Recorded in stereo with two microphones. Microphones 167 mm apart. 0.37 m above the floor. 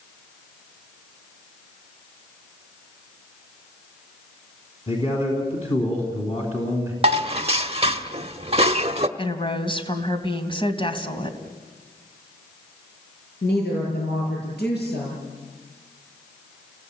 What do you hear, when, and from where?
4.9 s a man speaking: 35° left (ahead or behind), 3.5 m
7.0 s dishes clattering: 35° right (ahead or behind), 1.0 m
9.2 s a woman speaking: 30° left (ahead or behind), 2.5 m
13.4 s a woman speaking: 80° left, 8 m